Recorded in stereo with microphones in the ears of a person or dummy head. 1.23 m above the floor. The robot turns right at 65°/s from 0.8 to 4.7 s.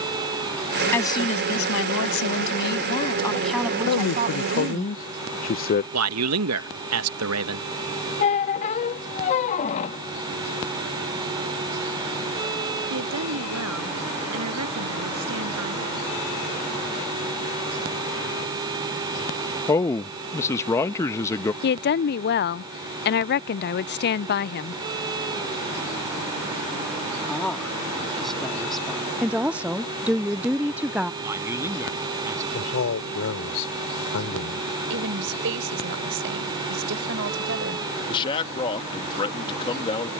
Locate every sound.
0.9 s a woman speaking: 10° left; by 4.9 s 105° right
3.9 s a man speaking: 80° left; by 5.8 s 135° left
5.9 s a man speaking: 70° right (ahead or behind)
8.2 s a squeak: 35° left (ahead or behind)
12.9 s a woman speaking: 90° right
19.7 s a man speaking: 15° left (ahead or behind)
21.6 s a woman speaking: 45° left (ahead or behind)
27.3 s a woman speaking: 5° left (ahead or behind)
29.2 s a woman speaking: 5° right (ahead or behind)
31.2 s a man speaking: 10° right (ahead or behind)
32.5 s a man speaking: 75° left (ahead or behind)
34.9 s a woman speaking: 60° right (ahead or behind)
38.1 s a man speaking: 25° left (ahead or behind)